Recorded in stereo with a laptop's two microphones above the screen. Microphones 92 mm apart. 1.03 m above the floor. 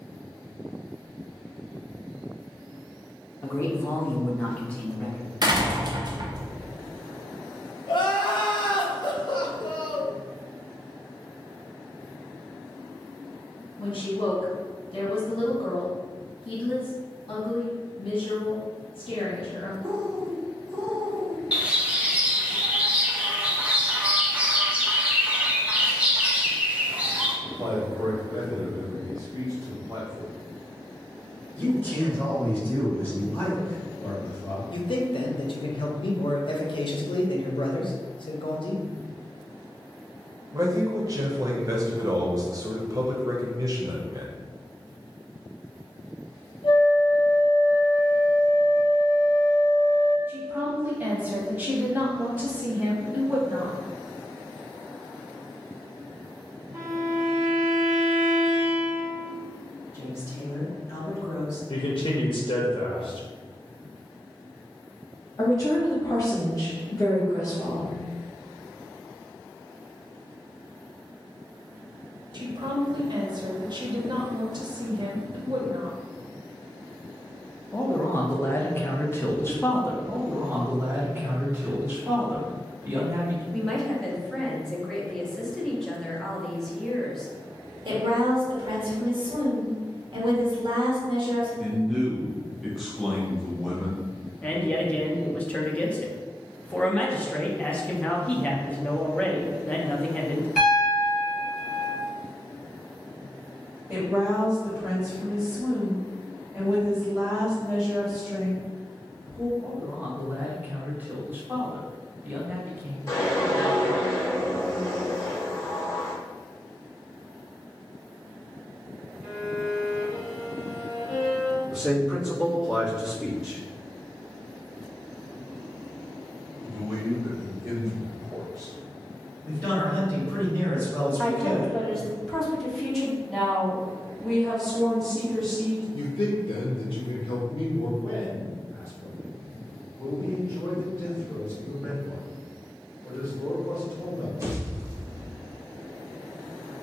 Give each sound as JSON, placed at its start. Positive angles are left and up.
{"t": 3.4, "sound": "a man speaking", "side_deg": 25, "distance_m": 0.7}
{"t": 5.4, "sound": "a door slam", "side_deg": -50, "distance_m": 0.6}
{"t": 7.9, "sound": "crying", "side_deg": 55, "distance_m": 0.6}
{"t": 13.8, "sound": "a woman speaking", "side_deg": 60, "distance_m": 1.0}
{"t": 19.8, "sound": "a bird", "side_deg": -25, "distance_m": 1.3}
{"t": 21.5, "sound": "a bird", "side_deg": -15, "distance_m": 0.6}
{"t": 27.4, "sound": "a man speaking", "side_deg": -40, "distance_m": 1.4}
{"t": 31.6, "sound": "a man speaking", "side_deg": 20, "distance_m": 1.9}
{"t": 34.7, "sound": "a man speaking", "side_deg": 65, "distance_m": 0.7}
{"t": 40.5, "sound": "a man speaking", "side_deg": -40, "distance_m": 0.6}
{"t": 46.6, "sound": "a flute", "side_deg": 65, "distance_m": 0.6}
{"t": 50.3, "sound": "a woman speaking", "side_deg": -20, "distance_m": 0.8}
{"t": 56.7, "sound": "a violin", "side_deg": -40, "distance_m": 1.2}
{"t": 59.9, "sound": "a woman speaking", "side_deg": 30, "distance_m": 1.9}
{"t": 61.7, "sound": "a man speaking", "side_deg": 65, "distance_m": 0.7}
{"t": 65.4, "sound": "a woman speaking", "side_deg": 40, "distance_m": 1.2}
{"t": 72.3, "sound": "a woman speaking", "side_deg": -55, "distance_m": 0.7}
{"t": 77.7, "sound": "a man speaking", "side_deg": 25, "distance_m": 0.7}
{"t": 80.1, "sound": "a man speaking", "side_deg": -25, "distance_m": 1.9}
{"t": 83.5, "sound": "a woman speaking", "side_deg": 5, "distance_m": 1.0}
{"t": 87.8, "sound": "a woman speaking", "side_deg": -65, "distance_m": 1.3}
{"t": 91.6, "sound": "a man speaking", "side_deg": 0, "distance_m": 0.7}
{"t": 94.4, "sound": "a man speaking", "side_deg": 15, "distance_m": 0.7}
{"t": 100.6, "sound": "a piano", "side_deg": 0, "distance_m": 1.7}
{"t": 103.9, "sound": "a woman speaking", "side_deg": -30, "distance_m": 1.8}
{"t": 109.6, "sound": "a man speaking", "side_deg": -20, "distance_m": 0.8}
{"t": 113.1, "sound": "a whoosh", "side_deg": 35, "distance_m": 0.9}
{"t": 119.2, "sound": "a violin", "side_deg": -10, "distance_m": 1.9}
{"t": 121.7, "sound": "a man speaking", "side_deg": -5, "distance_m": 1.8}
{"t": 126.6, "sound": "a man speaking", "side_deg": -35, "distance_m": 1.4}
{"t": 129.4, "sound": "a man speaking", "side_deg": 25, "distance_m": 1.9}
{"t": 131.2, "sound": "a woman speaking", "side_deg": 5, "distance_m": 1.8}
{"t": 133.3, "sound": "a woman speaking", "side_deg": 5, "distance_m": 0.9}
{"t": 135.9, "sound": "a man speaking", "side_deg": 60, "distance_m": 0.6}
{"t": 138.0, "sound": "a man speaking", "side_deg": 25, "distance_m": 1.5}
{"t": 144.4, "sound": "a pop", "side_deg": -30, "distance_m": 0.8}